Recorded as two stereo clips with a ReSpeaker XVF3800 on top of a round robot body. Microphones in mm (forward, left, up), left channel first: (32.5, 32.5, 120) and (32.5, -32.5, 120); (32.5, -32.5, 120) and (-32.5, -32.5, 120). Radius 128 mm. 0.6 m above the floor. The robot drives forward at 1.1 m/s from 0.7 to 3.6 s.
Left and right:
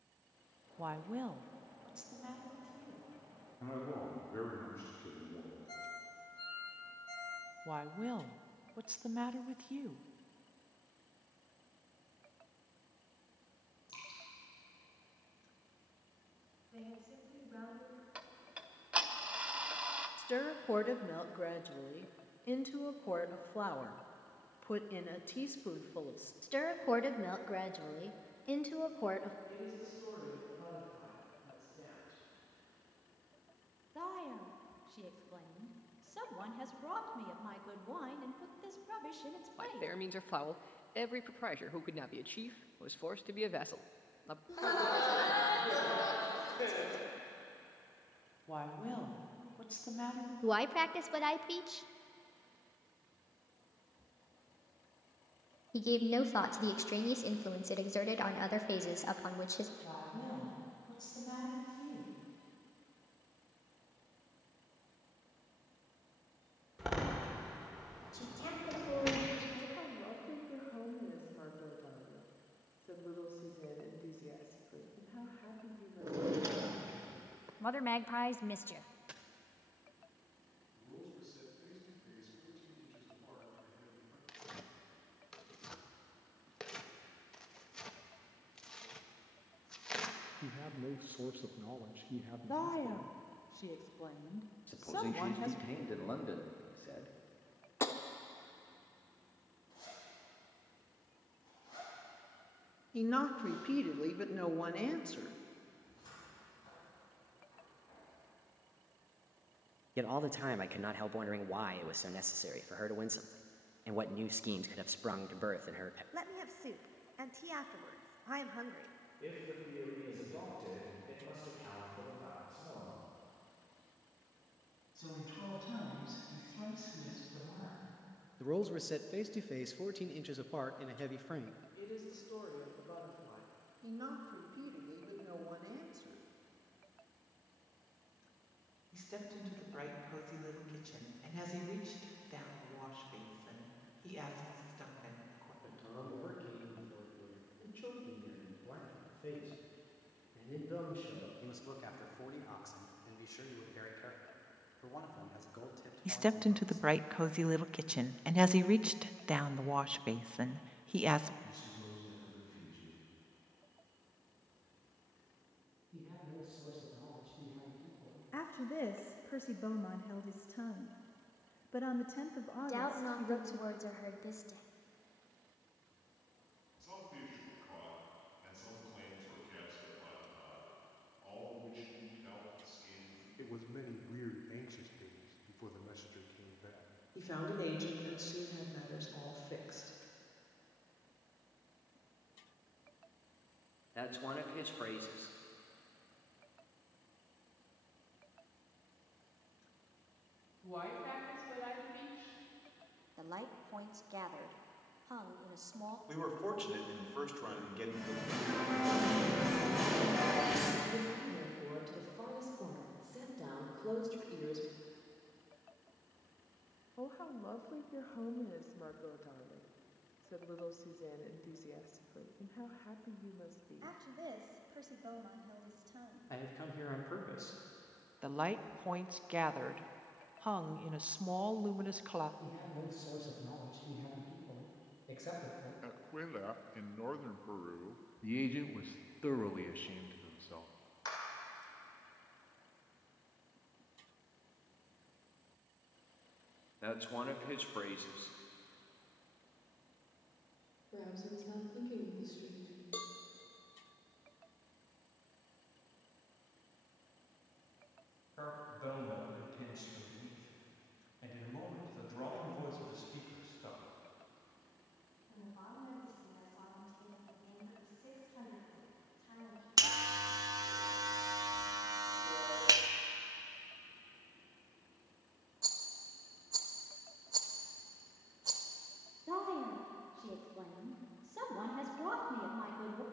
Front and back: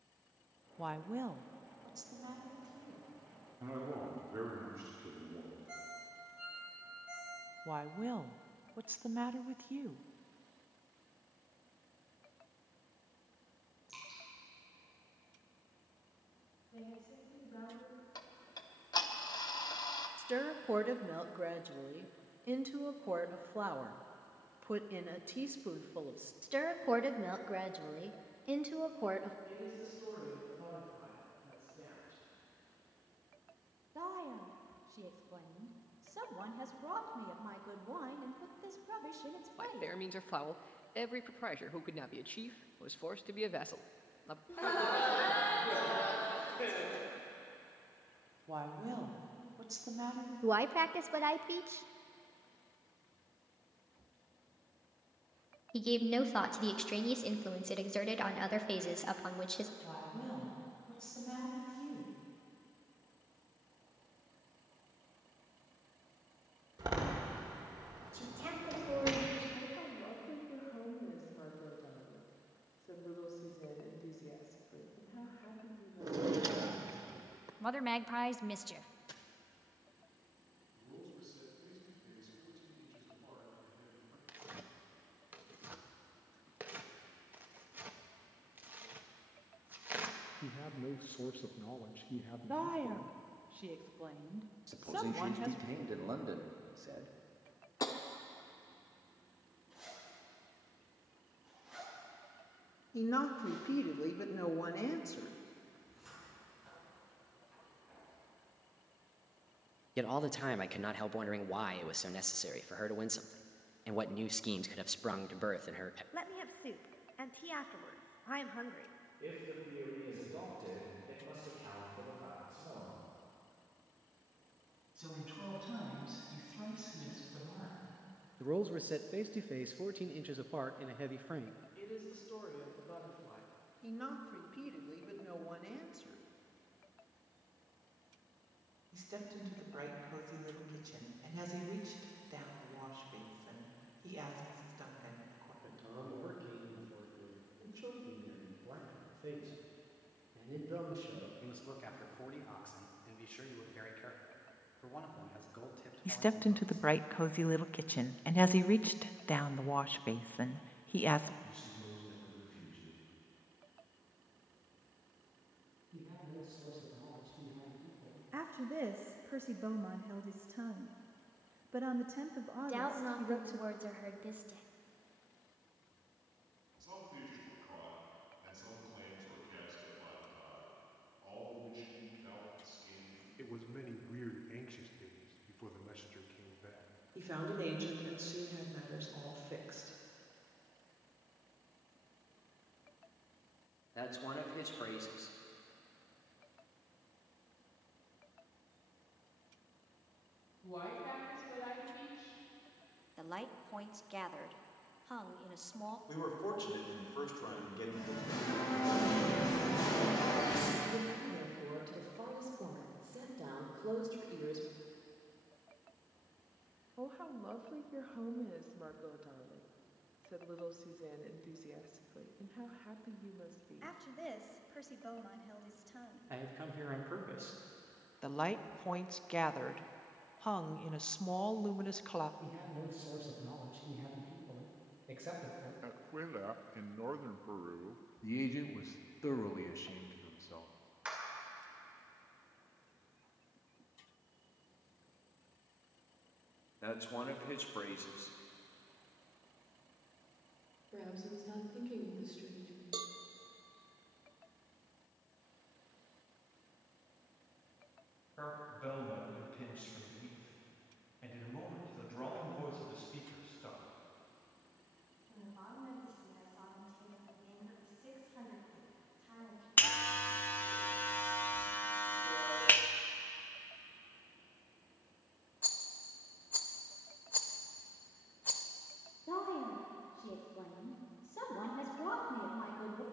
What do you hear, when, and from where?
0.8 s a woman speaking: 80° right, 0.7 m; by 3.1 s 175° right, 2.5 m
3.6 s a man speaking: 140° left, 2 m
5.7 s a ringtone: 110° left, 2.5 m
7.7 s a woman speaking: 145° right, 0.7 m
13.9 s dripping: 95° left, 5 m
16.7 s a woman speaking: 10° right, 5 m
18.1 s ticking: 15° right, 0.9 m
20.2 s a woman speaking: 135° left, 1.0 m
26.4 s a woman speaking: 135° left, 1.0 m
29.4 s a woman speaking: 130° left, 6 m
34.0 s a woman speaking: straight behind, 1.5 m
39.6 s a man speaking: 45° left, 0.6 m
44.5 s laughter: 55° left, 2 m
48.5 s a woman speaking: 155° left, 1.8 m
50.4 s a woman speaking: 175° right, 0.6 m
55.7 s a woman speaking: 80° left, 1.1 m
59.8 s a woman speaking: 80° left, 3.5 m
66.8 s a door slam: 175° right, 2 m
68.1 s a woman speaking: 125° left, 3.5 m
69.5 s a woman speaking: 35° left, 1.7 m
76.0 s a drawer: 145° right, 0.6 m
77.6 s a woman speaking: 90° left, 0.6 m
79.1 s a dropped coin: 20° right, 0.6 m
80.8 s a man speaking: straight behind, 4.5 m
84.3 s tearing paper: 160° left, 1.2 m
90.4 s a man speaking: 45° right, 1.1 m
92.5 s a woman speaking: 115° left, 1.1 m
94.7 s a man speaking: 150° left, 1.3 m
97.8 s tapping: 35° left, 0.8 m
99.7 s a zipper: 100° left, 7 m
102.9 s a woman speaking: 15° left, 1.2 m
105.8 s a cupboard door: 95° left, 5 m
110.0 s a man speaking: 80° right, 0.7 m
116.1 s a woman speaking: 60° right, 1.0 m
119.2 s a man speaking: 170° left, 3.5 m
125.0 s a woman speaking: 105° left, 6.5 m
128.4 s a man speaking: straight behind, 0.8 m
131.8 s a woman speaking: 70° left, 3 m
133.8 s a woman speaking: 100° right, 1.4 m
138.9 s a woman speaking: 170° left, 3 m
145.6 s a man speaking: 155° left, 3.5 m
151.4 s a man speaking: 65° left, 2.5 m
156.1 s a woman speaking: 30° right, 0.6 m
161.4 s a man speaking: 75° left, 6 m
165.9 s a man speaking: 175° right, 7.5 m
168.3 s a woman speaking: 135° left, 0.8 m
172.6 s a woman speaking: 120° left, 1.2 m
176.8 s a man speaking: straight behind, 6.5 m
183.4 s a man speaking: 75° left, 1.9 m
187.2 s a woman speaking: 130° left, 2.5 m
193.9 s a man speaking: 30° left, 1.8 m
200.6 s a woman speaking: 30° left, 4.5 m
203.2 s a woman speaking: 95° right, 1.1 m
206.1 s a man speaking: 10° right, 2.5 m
207.9 s singing: straight ahead, 2.5 m
210.8 s a woman speaking: straight behind, 2 m
217.0 s a woman speaking: 110° left, 1.1 m
223.8 s a woman speaking: 90° right, 1.4 m
226.3 s a man speaking: 125° left, 1.6 m
228.2 s a woman speaking: 55° right, 0.8 m
232.4 s a man speaking: 120° left, 3.5 m
235.8 s a man speaking: 165° left, 0.9 m
238.2 s a man speaking: 25° left, 0.9 m
241.1 s a clap: 105° left, 3 m
246.8 s a man speaking: 35° left, 1.6 m
250.9 s a woman speaking: 105° left, 3 m
252.9 s a cowbell: 155° left, 0.6 m
258.4 s a man speaking: 70° left, 4.5 m
265.3 s a woman speaking: 110° left, 4.5 m
269.8 s a buzzer: 65° right, 0.9 m
275.6 s a rattle: 65° right, 0.5 m
279.3 s a woman speaking: 15° right, 1.9 m